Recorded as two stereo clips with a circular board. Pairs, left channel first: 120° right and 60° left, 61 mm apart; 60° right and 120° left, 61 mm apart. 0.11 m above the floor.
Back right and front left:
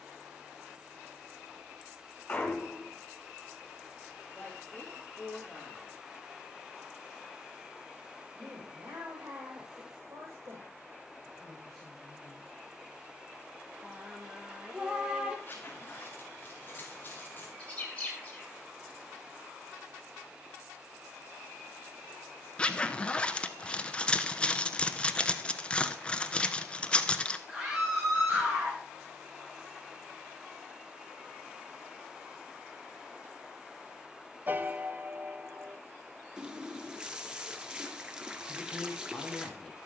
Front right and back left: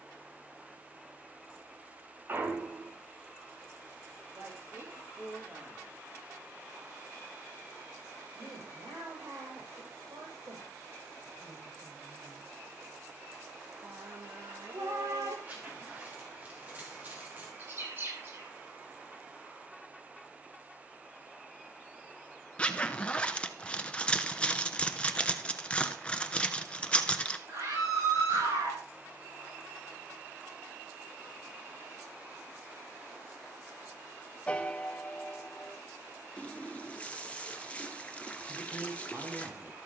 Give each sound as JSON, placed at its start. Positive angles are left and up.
{"t": 2.3, "sound": "a clunk", "azimuth_deg": 175, "distance_m": 1.4}
{"t": 4.3, "sound": "a woman speaking", "azimuth_deg": 175, "distance_m": 7.0}
{"t": 8.3, "sound": "a woman speaking", "azimuth_deg": 95, "distance_m": 5.5}
{"t": 13.8, "sound": "singing", "azimuth_deg": 135, "distance_m": 1.6}
{"t": 15.5, "sound": "a zipper", "azimuth_deg": -175, "distance_m": 3.5}
{"t": 17.6, "sound": "a bird", "azimuth_deg": 170, "distance_m": 8.5}
{"t": 22.6, "sound": "a zipper", "azimuth_deg": -95, "distance_m": 1.0}
{"t": 27.5, "sound": "a scream", "azimuth_deg": 135, "distance_m": 9.5}
{"t": 34.5, "sound": "a piano", "azimuth_deg": 10, "distance_m": 0.6}
{"t": 36.4, "sound": "a running tap", "azimuth_deg": -5, "distance_m": 1.1}
{"t": 38.5, "sound": "a man speaking", "azimuth_deg": 165, "distance_m": 3.0}